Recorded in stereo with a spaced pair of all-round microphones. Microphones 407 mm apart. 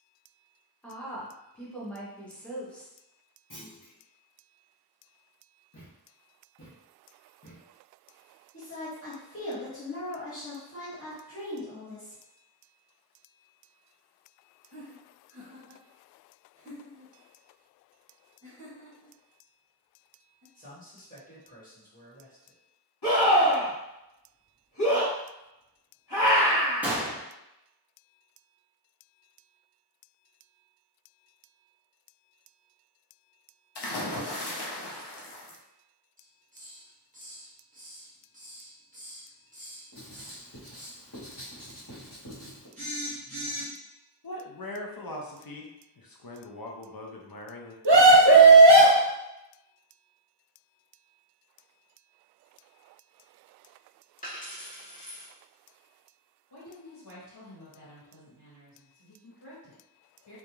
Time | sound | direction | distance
0.8 | a woman speaking | 5° left (ahead or behind) | 0.8 m
3.5 | a clunk | 50° left (ahead or behind) | 0.8 m
5.7 | a thud | 40° left (ahead or behind) | 1.0 m
8.5 | a woman speaking | 30° left (ahead or behind) | 1.0 m
14.7 | laughter | 25° right (ahead or behind) | 0.9 m
20.6 | a man speaking | 20° left (ahead or behind) | 1.3 m
23.0 | a scream | 70° left (ahead or behind) | 1.4 m
26.8 | a gunshot | 5° right (ahead or behind) | 0.6 m
33.8 | a splash | 75° left (ahead or behind) | 0.5 m
36.2 | a hiss | 20° right (ahead or behind) | 0.7 m
39.9 | writing | 60° left (ahead or behind) | 1.2 m
42.8 | a phone buzzing | 5° left (ahead or behind) | 1.3 m
44.2 | a man speaking | 60° left (ahead or behind) | 0.5 m
47.9 | a scream | 80° right | 0.7 m
54.2 | a dropped coin | 20° left (ahead or behind) | 1.1 m
56.5 | a woman speaking | 50° left (ahead or behind) | 1.5 m